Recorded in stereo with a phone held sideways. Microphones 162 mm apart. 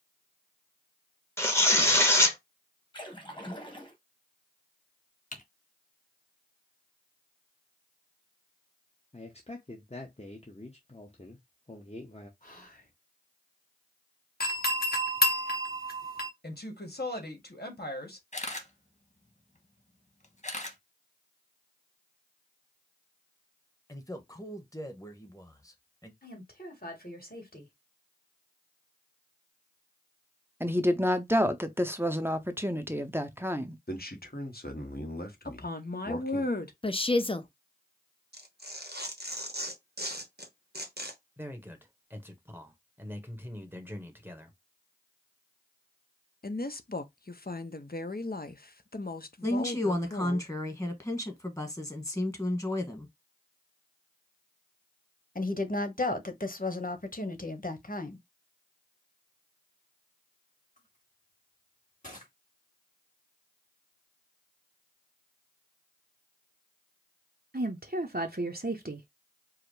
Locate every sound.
1.4 s tearing paper: 15° left (ahead or behind), 1.1 m
2.9 s a splash: 30° left (ahead or behind), 1.3 m
5.3 s typing on a keyboard: 55° left (ahead or behind), 1.1 m
9.1 s a man speaking: 40° left (ahead or behind), 0.8 m
12.4 s whispering: 55° left (ahead or behind), 2 m
14.4 s a doorbell: 70° left (ahead or behind), 1.5 m
16.4 s a woman speaking: 75° left (ahead or behind), 1.8 m
18.3 s a camera shutter: 45° left (ahead or behind), 1.1 m
23.9 s a man speaking: 20° left (ahead or behind), 1.0 m
26.2 s a woman speaking: 65° left (ahead or behind), 2.5 m
30.6 s a woman speaking: 15° right (ahead or behind), 0.7 m
33.9 s a man speaking: 70° left (ahead or behind), 1.2 m
35.5 s a woman speaking: 70° left (ahead or behind), 0.8 m
36.8 s a woman speaking: 35° left (ahead or behind), 0.6 m
38.3 s tearing paper: 80° right, 1.0 m
41.4 s a man speaking: 10° right (ahead or behind), 1.0 m
46.4 s a woman speaking: 70° left (ahead or behind), 0.6 m
49.4 s a woman speaking: 20° left (ahead or behind), 1.2 m
55.4 s a woman speaking: 60° left (ahead or behind), 0.9 m
60.8 s crushing: 50° left (ahead or behind), 2.5 m
67.5 s a woman speaking: 70° right (ahead or behind), 0.6 m